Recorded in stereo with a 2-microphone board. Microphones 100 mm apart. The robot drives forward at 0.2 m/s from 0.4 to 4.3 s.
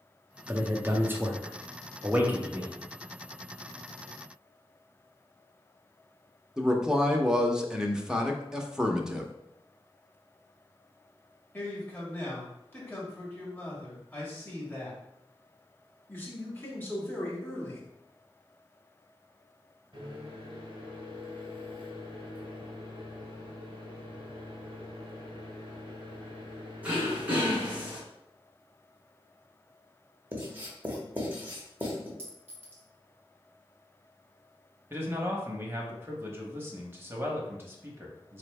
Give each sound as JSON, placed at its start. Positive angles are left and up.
{"t": 0.5, "sound": "a man speaking", "side_deg": -20, "distance_m": 0.6}
{"t": 6.6, "sound": "a man speaking", "side_deg": -10, "distance_m": 0.6}
{"t": 11.5, "sound": "a man speaking", "side_deg": 25, "distance_m": 2.0}
{"t": 16.1, "sound": "a man speaking", "side_deg": 20, "distance_m": 1.5}
{"t": 19.9, "sound": "a microwave", "side_deg": -50, "distance_m": 1.8}
{"t": 26.8, "sound": "throat clearing", "side_deg": -15, "distance_m": 1.6}
{"t": 30.3, "sound": "writing", "side_deg": -20, "distance_m": 1.1}
{"t": 32.2, "sound": "a clink", "side_deg": -25, "distance_m": 1.7}
{"t": 34.9, "sound": "a man speaking", "side_deg": -20, "distance_m": 0.9}